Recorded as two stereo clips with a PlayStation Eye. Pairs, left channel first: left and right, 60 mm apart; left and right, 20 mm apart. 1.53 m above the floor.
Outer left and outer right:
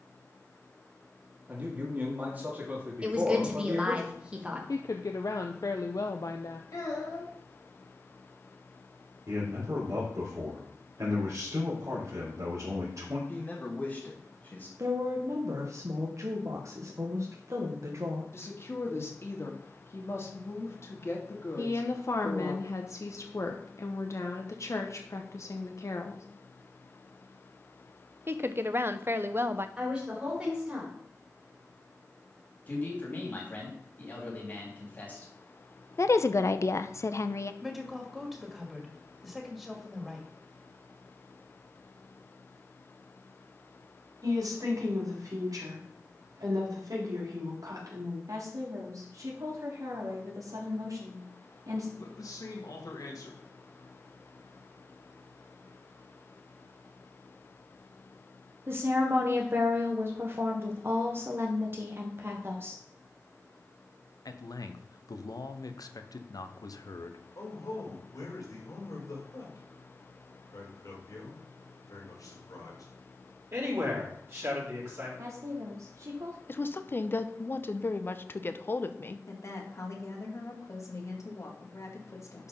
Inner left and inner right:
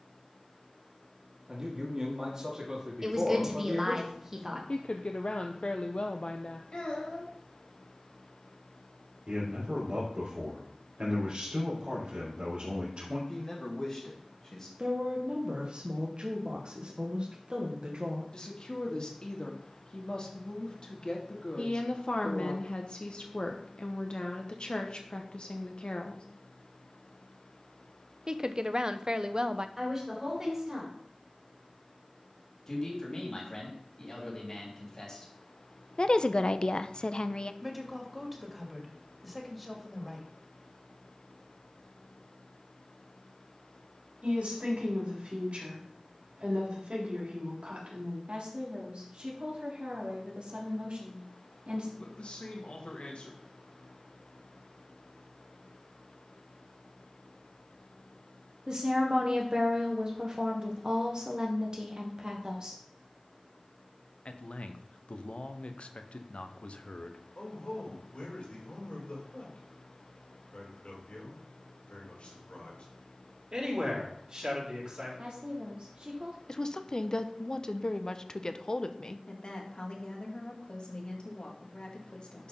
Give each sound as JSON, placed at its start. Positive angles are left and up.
{"t": 1.5, "sound": "a man speaking", "side_deg": -25, "distance_m": 2.5}
{"t": 3.0, "sound": "a woman speaking", "side_deg": -15, "distance_m": 1.7}
{"t": 4.7, "sound": "a woman speaking", "side_deg": 65, "distance_m": 0.6}
{"t": 6.7, "sound": "a child speaking", "side_deg": 60, "distance_m": 4.5}
{"t": 9.3, "sound": "a man speaking", "side_deg": -55, "distance_m": 4.0}
{"t": 13.3, "sound": "a man speaking", "side_deg": 30, "distance_m": 1.4}
{"t": 14.8, "sound": "a woman speaking", "side_deg": -55, "distance_m": 1.4}
{"t": 18.3, "sound": "a woman speaking", "side_deg": 45, "distance_m": 2.0}
{"t": 21.6, "sound": "a woman speaking", "side_deg": 55, "distance_m": 1.0}
{"t": 28.3, "sound": "a woman speaking", "side_deg": -40, "distance_m": 0.7}
{"t": 29.8, "sound": "a woman speaking", "side_deg": -25, "distance_m": 3.5}
{"t": 32.7, "sound": "a man speaking", "side_deg": 30, "distance_m": 3.5}
{"t": 36.0, "sound": "a woman speaking", "side_deg": 50, "distance_m": 0.6}
{"t": 37.6, "sound": "a woman speaking", "side_deg": 0, "distance_m": 2.0}
{"t": 44.2, "sound": "a woman speaking", "side_deg": -80, "distance_m": 4.0}
{"t": 48.3, "sound": "a woman speaking", "side_deg": -65, "distance_m": 3.5}
{"t": 52.0, "sound": "a man speaking", "side_deg": 70, "distance_m": 1.9}
{"t": 58.7, "sound": "a woman speaking", "side_deg": -40, "distance_m": 1.1}
{"t": 64.2, "sound": "a man speaking", "side_deg": 80, "distance_m": 0.8}
{"t": 67.3, "sound": "a man speaking", "side_deg": 75, "distance_m": 5.5}
{"t": 73.5, "sound": "a man speaking", "side_deg": -45, "distance_m": 4.0}
{"t": 75.2, "sound": "a woman speaking", "side_deg": -55, "distance_m": 1.2}
{"t": 76.5, "sound": "a woman speaking", "side_deg": 35, "distance_m": 0.7}
{"t": 79.3, "sound": "a woman speaking", "side_deg": 55, "distance_m": 2.0}